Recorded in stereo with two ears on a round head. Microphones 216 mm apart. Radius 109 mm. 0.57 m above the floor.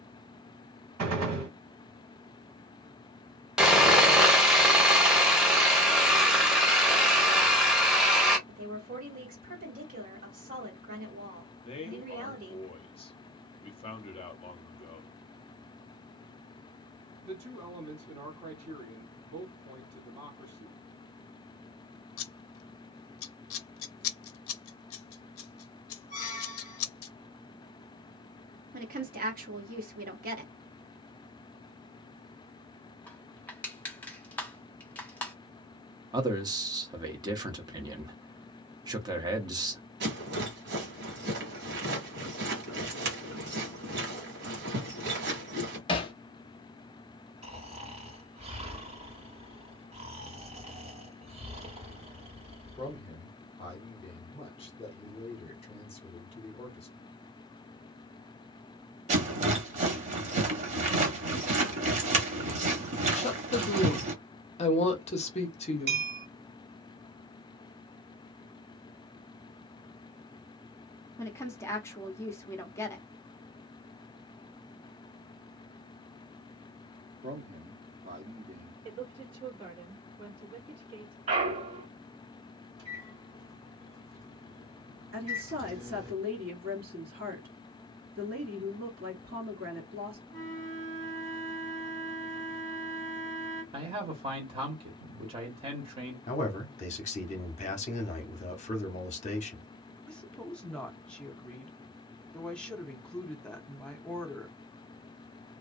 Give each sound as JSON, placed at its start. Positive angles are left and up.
{"t": 1.0, "sound": "a gunshot", "side_deg": -80, "distance_m": 1.4}
{"t": 3.6, "sound": "sawing", "side_deg": -5, "distance_m": 0.9}
{"t": 8.5, "sound": "a woman speaking", "side_deg": -40, "distance_m": 1.7}
{"t": 11.6, "sound": "a man speaking", "side_deg": 25, "distance_m": 0.7}
{"t": 17.2, "sound": "a man speaking", "side_deg": -30, "distance_m": 1.4}
{"t": 22.2, "sound": "scissors", "side_deg": 60, "distance_m": 0.5}
{"t": 26.1, "sound": "a squeak", "side_deg": 35, "distance_m": 0.7}
{"t": 28.7, "sound": "a woman speaking", "side_deg": -40, "distance_m": 0.8}
{"t": 33.1, "sound": "crushing", "side_deg": 10, "distance_m": 1.1}
{"t": 36.1, "sound": "a man speaking", "side_deg": -20, "distance_m": 0.6}
{"t": 40.0, "sound": "a rattle", "side_deg": -50, "distance_m": 1.3}
{"t": 45.9, "sound": "hammering", "side_deg": 25, "distance_m": 0.6}
{"t": 47.4, "sound": "snoring", "side_deg": -30, "distance_m": 1.9}
{"t": 52.8, "sound": "a man speaking", "side_deg": 25, "distance_m": 1.4}
{"t": 59.1, "sound": "a rattle", "side_deg": -30, "distance_m": 0.8}
{"t": 63.1, "sound": "a woman speaking", "side_deg": 30, "distance_m": 0.7}
{"t": 65.9, "sound": "a bell", "side_deg": -45, "distance_m": 1.0}
{"t": 71.2, "sound": "a woman speaking", "side_deg": 10, "distance_m": 0.6}
{"t": 77.2, "sound": "a man speaking", "side_deg": -30, "distance_m": 0.7}
{"t": 78.8, "sound": "a woman speaking", "side_deg": -25, "distance_m": 1.5}
{"t": 81.3, "sound": "a clunk", "side_deg": -35, "distance_m": 1.8}
{"t": 82.8, "sound": "a microwave", "side_deg": -20, "distance_m": 1.8}
{"t": 85.1, "sound": "a woman speaking", "side_deg": -45, "distance_m": 1.4}
{"t": 90.3, "sound": "a flute", "side_deg": -35, "distance_m": 1.6}
{"t": 93.7, "sound": "a man speaking", "side_deg": -25, "distance_m": 0.8}
{"t": 96.3, "sound": "a man speaking", "side_deg": 30, "distance_m": 0.8}
{"t": 100.1, "sound": "a woman speaking", "side_deg": 5, "distance_m": 0.8}